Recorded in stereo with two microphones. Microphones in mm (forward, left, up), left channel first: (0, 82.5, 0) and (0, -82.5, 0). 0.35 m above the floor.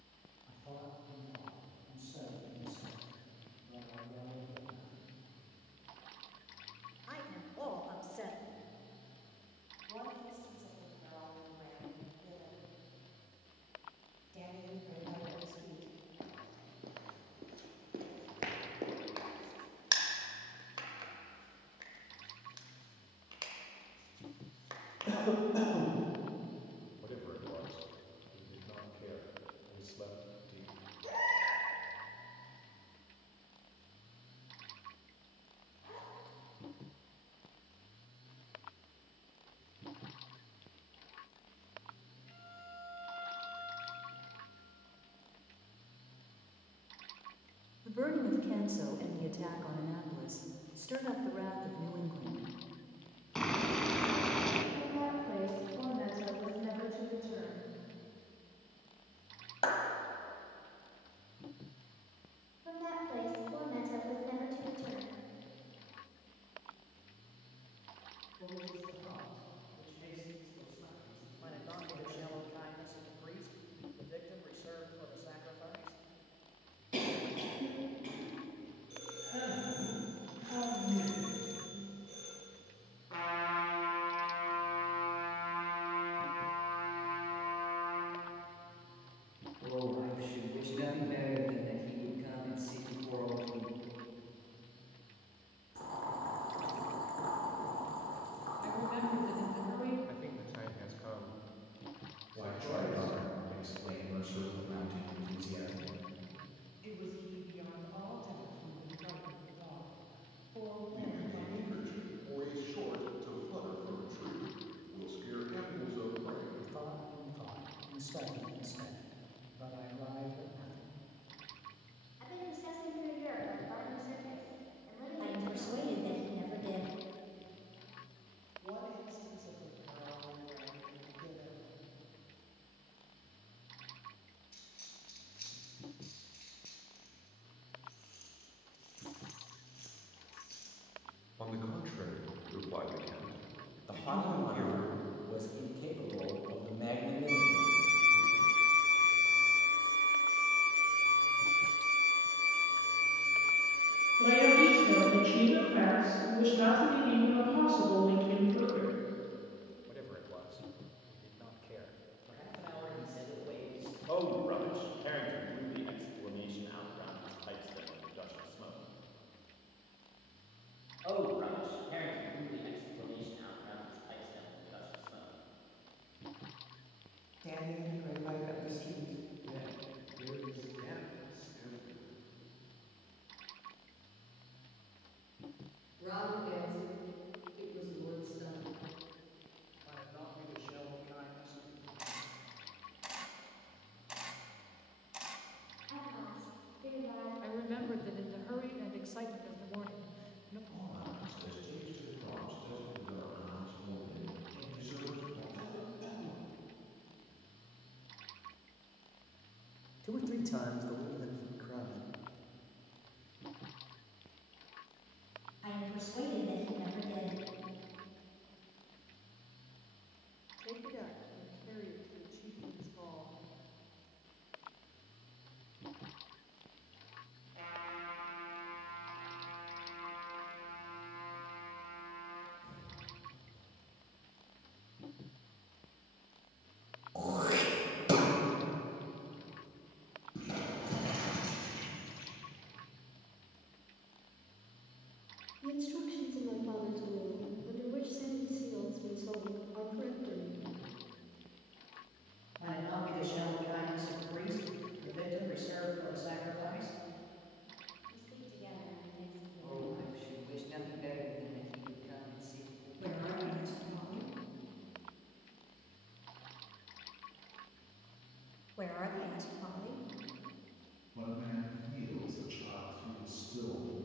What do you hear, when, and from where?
0.5 s a man speaking: 10° left (ahead or behind), 2 m; by 5.1 s 35° right (ahead or behind), 5 m
7.1 s a woman speaking: 5° left (ahead or behind), 0.9 m
9.9 s a woman speaking: 25° right (ahead or behind), 2 m
14.3 s a woman speaking: 55° right (ahead or behind), 1.7 m
16.2 s running footsteps: 50° right (ahead or behind), 1.0 m; by 19.0 s 45° right (ahead or behind), 1.4 m
19.2 s a crack: 25° right (ahead or behind), 1.0 m
25.1 s a cough: 20° left (ahead or behind), 1.0 m
27.0 s a man speaking: 35° left (ahead or behind), 1.1 m
31.0 s a baby crying: 40° right (ahead or behind), 2.5 m
35.8 s a zipper: 60° left (ahead or behind), 1.9 m
42.3 s a violin: 75° right (ahead or behind), 3.5 m
47.9 s a woman speaking: 15° right (ahead or behind), 0.9 m
53.4 s boiling: 5° left (ahead or behind), 0.6 m
54.7 s a woman speaking: 15° right (ahead or behind), 3.5 m
59.6 s a clap: 35° left (ahead or behind), 1.4 m
62.6 s a woman speaking: 25° right (ahead or behind), 1.6 m
68.4 s a man speaking: 30° left (ahead or behind), 3.5 m
71.4 s a man speaking: 15° left (ahead or behind), 1.2 m
76.9 s a cough: 55° right (ahead or behind), 3 m
78.9 s a man speaking: 40° right (ahead or behind), 1.5 m
83.1 s a trumpet: 30° left (ahead or behind), 3 m
89.6 s a man speaking: 65° right (ahead or behind), 2.5 m
95.8 s boiling: 80° right, 1.7 m
98.6 s a woman speaking: 65° right (ahead or behind), 1.8 m
100.1 s a man speaking: 10° left (ahead or behind), 0.9 m
102.3 s a man speaking: 35° right (ahead or behind), 1.7 m
106.8 s a woman speaking: 45° right (ahead or behind), 1.7 m
110.9 s a man speaking: 25° right (ahead or behind), 1.7 m
116.6 s a man speaking: 20° right (ahead or behind), 1.2 m
122.2 s a woman speaking: 15° left (ahead or behind), 3 m
125.2 s a woman speaking: 35° right (ahead or behind), 1.2 m
128.6 s a woman speaking: 50° right (ahead or behind), 1.8 m
134.5 s a dropped coin: 75° left (ahead or behind), 1.6 m
141.4 s a man speaking: 10° left (ahead or behind), 1.1 m
143.9 s a man speaking: 25° left (ahead or behind), 1.4 m
147.3 s a violin: 80° right, 1.5 m
154.2 s a woman speaking: 55° right (ahead or behind), 3 m
159.9 s a man speaking: centre (ahead or behind), 1.0 m
162.3 s a man speaking: 5° right (ahead or behind), 1.3 m
164.1 s a man speaking: 30° left (ahead or behind), 1.3 m
171.0 s a man speaking: 25° right (ahead or behind), 1.9 m
177.4 s a woman speaking: 10° left (ahead or behind), 2.5 m
179.4 s a man speaking: 10° left (ahead or behind), 2.5 m
186.0 s a woman speaking: 75° right (ahead or behind), 3.5 m
189.8 s a man speaking: 5° right (ahead or behind), 2 m
192.0 s a camera shutter: 5° right (ahead or behind), 0.7 m
195.9 s a woman speaking: 75° right (ahead or behind), 3 m
197.4 s a woman speaking: 5° left (ahead or behind), 0.8 m
200.7 s a man speaking: 35° right (ahead or behind), 3 m
205.5 s a cough: 60° left (ahead or behind), 2.5 m
210.0 s a man speaking: 20° left (ahead or behind), 0.9 m
215.6 s a woman speaking: 45° left (ahead or behind), 2.5 m
220.6 s a woman speaking: 20° left (ahead or behind), 0.8 m
227.6 s a trumpet: 55° right (ahead or behind), 1.6 m
232.6 s breathing: 20° left (ahead or behind), 2.5 m
237.2 s throat clearing: 30° right (ahead or behind), 1.1 m
240.3 s crumpling: 30° left (ahead or behind), 3 m
245.6 s a woman speaking: 10° right (ahead or behind), 1.3 m
252.6 s a man speaking: 60° right (ahead or behind), 3 m
258.1 s a woman speaking: 40° left (ahead or behind), 1.8 m
259.6 s a man speaking: centre (ahead or behind), 2 m
263.0 s a woman speaking: 75° right (ahead or behind), 3 m
268.8 s a woman speaking: 15° left (ahead or behind), 1.1 m
271.1 s a man speaking: 55° right (ahead or behind), 2.5 m